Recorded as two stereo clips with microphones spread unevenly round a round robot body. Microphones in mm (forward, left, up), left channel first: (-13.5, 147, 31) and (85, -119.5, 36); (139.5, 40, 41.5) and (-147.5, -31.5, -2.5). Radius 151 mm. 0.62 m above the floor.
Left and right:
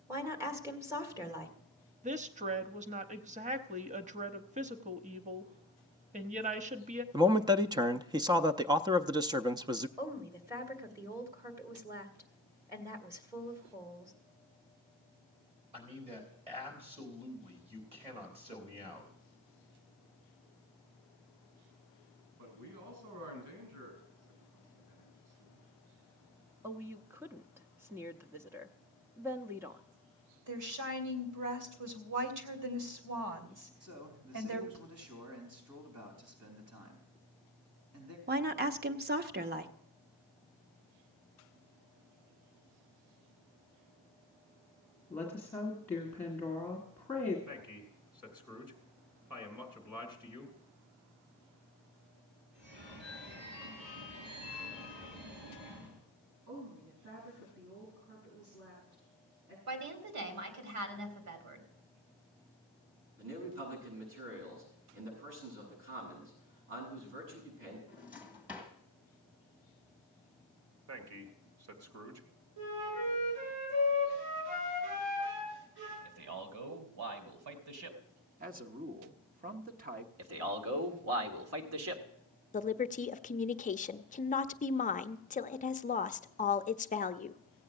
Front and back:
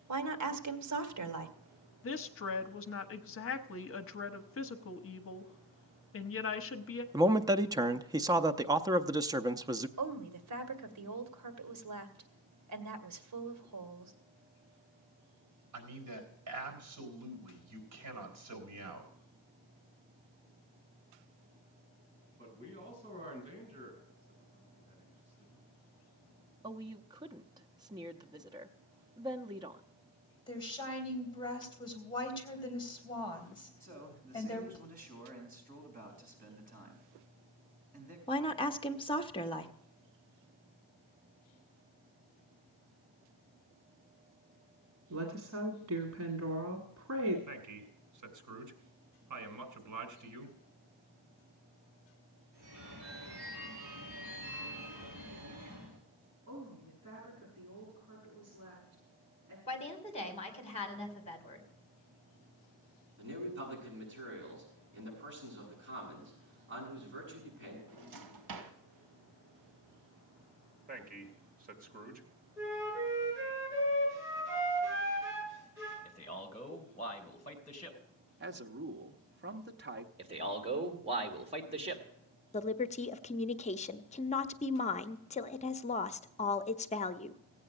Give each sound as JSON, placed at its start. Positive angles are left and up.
{"t": 0.1, "sound": "a woman speaking", "azimuth_deg": -150, "distance_m": 1.6}
{"t": 2.0, "sound": "a woman speaking", "azimuth_deg": -15, "distance_m": 1.1}
{"t": 7.1, "sound": "a man speaking", "azimuth_deg": -130, "distance_m": 0.5}
{"t": 10.0, "sound": "a woman speaking", "azimuth_deg": -150, "distance_m": 1.9}
{"t": 15.7, "sound": "a man speaking", "azimuth_deg": -140, "distance_m": 4.0}
{"t": 22.4, "sound": "a man speaking", "azimuth_deg": -60, "distance_m": 7.0}
{"t": 26.6, "sound": "a woman speaking", "azimuth_deg": -140, "distance_m": 0.7}
{"t": 30.5, "sound": "a woman speaking", "azimuth_deg": -65, "distance_m": 3.0}
{"t": 33.8, "sound": "a man speaking", "azimuth_deg": -105, "distance_m": 3.5}
{"t": 38.3, "sound": "a woman speaking", "azimuth_deg": -60, "distance_m": 1.0}
{"t": 45.1, "sound": "a woman speaking", "azimuth_deg": -170, "distance_m": 1.9}
{"t": 47.5, "sound": "a man speaking", "azimuth_deg": -155, "distance_m": 3.0}
{"t": 52.5, "sound": "a phone ringing", "azimuth_deg": -125, "distance_m": 8.0}
{"t": 56.5, "sound": "a woman speaking", "azimuth_deg": -115, "distance_m": 6.5}
{"t": 59.7, "sound": "a woman speaking", "azimuth_deg": -60, "distance_m": 2.5}
{"t": 63.2, "sound": "a man speaking", "azimuth_deg": -120, "distance_m": 7.5}
{"t": 67.9, "sound": "a drawer", "azimuth_deg": -155, "distance_m": 2.0}
{"t": 70.9, "sound": "a man speaking", "azimuth_deg": -110, "distance_m": 2.5}
{"t": 72.6, "sound": "a flute", "azimuth_deg": -85, "distance_m": 9.0}
{"t": 76.0, "sound": "a man speaking", "azimuth_deg": -55, "distance_m": 2.5}
{"t": 78.4, "sound": "a man speaking", "azimuth_deg": -125, "distance_m": 1.1}
{"t": 80.2, "sound": "a man speaking", "azimuth_deg": -100, "distance_m": 2.0}
{"t": 82.5, "sound": "a woman speaking", "azimuth_deg": 75, "distance_m": 0.7}